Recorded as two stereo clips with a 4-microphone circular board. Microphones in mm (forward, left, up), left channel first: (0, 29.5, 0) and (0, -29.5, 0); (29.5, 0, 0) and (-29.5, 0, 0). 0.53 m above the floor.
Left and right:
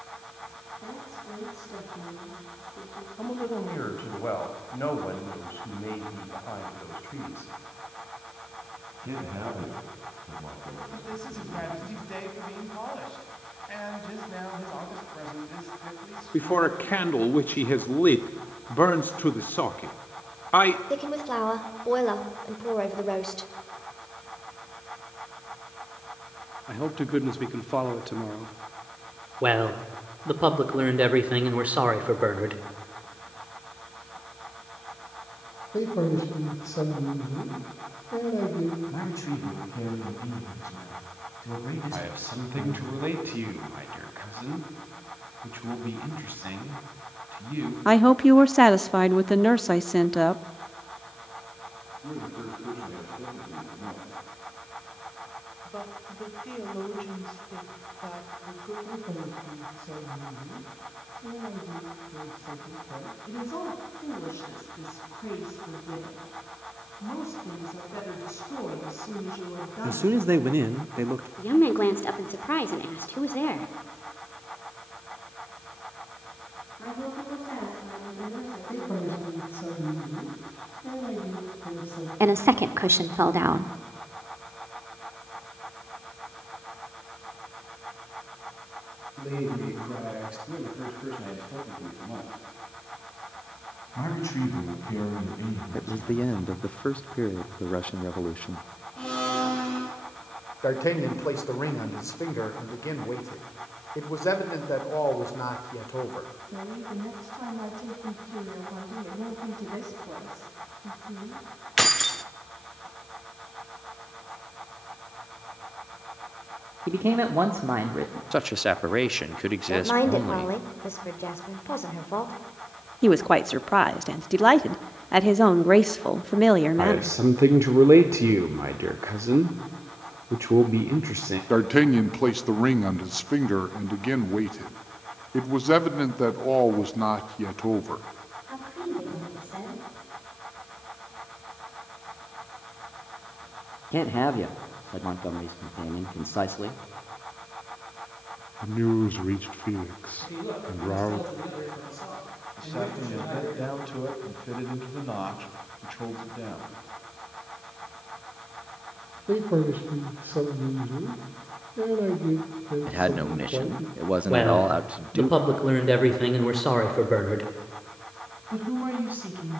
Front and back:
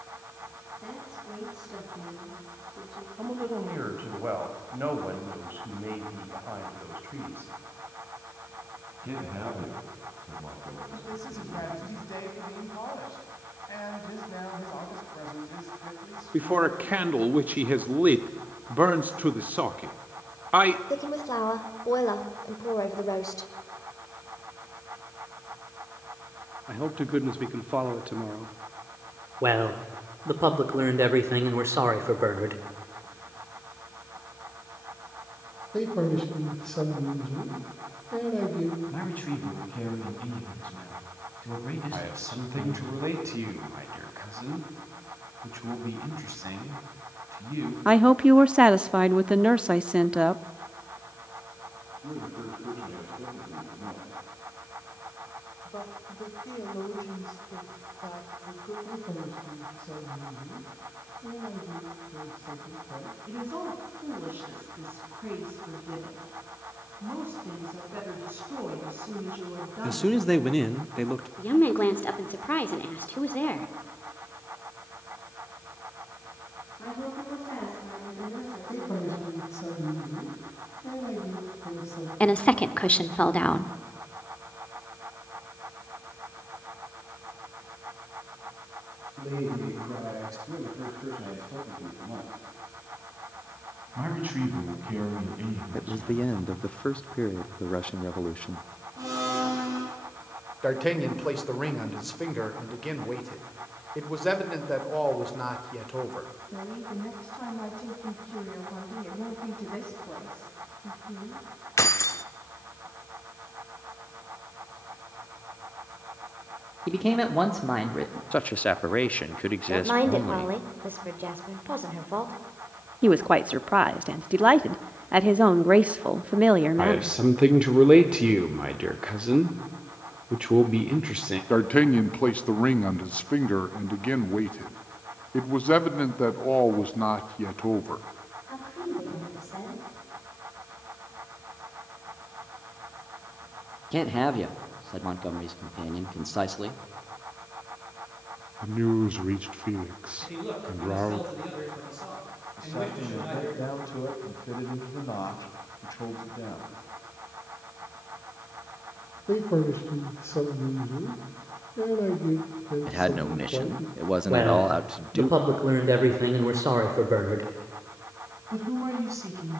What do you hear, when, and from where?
0.8 s a woman speaking: 100° left, 9 m
3.2 s a woman speaking: 130° left, 3.5 m
9.0 s a man speaking: 130° right, 5 m
10.9 s a man speaking: 10° left, 4.5 m
16.3 s a man speaking: 130° left, 1.0 m
20.9 s a woman speaking: 5° left, 1.7 m
26.7 s a man speaking: 175° left, 1.2 m
29.4 s a man speaking: 155° right, 1.9 m
35.7 s a man speaking: 80° left, 3 m
38.9 s a man speaking: 65° left, 3.5 m
41.9 s a man speaking: 145° right, 3 m
47.9 s a woman speaking: 165° left, 0.6 m
52.0 s a man speaking: 170° right, 6 m
55.6 s a woman speaking: 10° left, 3 m
58.9 s a man speaking: 55° right, 3 m
63.3 s a woman speaking: 125° left, 5 m
69.8 s a man speaking: 85° right, 0.9 m
71.4 s a woman speaking: 50° left, 1.7 m
76.8 s a woman speaking: 35° left, 9.5 m
78.7 s a man speaking: 40° left, 6 m
82.2 s a woman speaking: 65° right, 1.2 m
89.2 s a man speaking: 165° right, 10 m
90.5 s a man speaking: 175° left, 3.5 m
94.0 s a man speaking: 120° left, 4.5 m
95.7 s a man speaking: 50° left, 0.8 m
99.0 s a blender: 160° left, 6 m
100.6 s a man speaking: 90° left, 2.5 m
106.5 s a woman speaking: 65° right, 4 m
111.8 s keys jangling: 5° left, 0.8 m
116.9 s a man speaking: 90° right, 1.3 m
118.3 s a man speaking: 15° right, 0.7 m
119.7 s a woman speaking: 130° left, 1.9 m
123.0 s a woman speaking: 170° left, 0.7 m
126.8 s a man speaking: 110° right, 1.1 m
131.5 s a man speaking: 5° left, 0.9 m
138.5 s a woman speaking: 25° right, 9 m
143.9 s a man speaking: 90° left, 1.0 m
148.6 s a man speaking: 125° left, 0.7 m
150.2 s a man speaking: 105° left, 9 m
152.6 s a man speaking: 5° left, 3 m
159.3 s a man speaking: 35° right, 1.8 m
162.9 s a man speaking: 120° right, 0.7 m
164.3 s a man speaking: 175° left, 1.9 m
168.5 s a woman speaking: 150° right, 4.5 m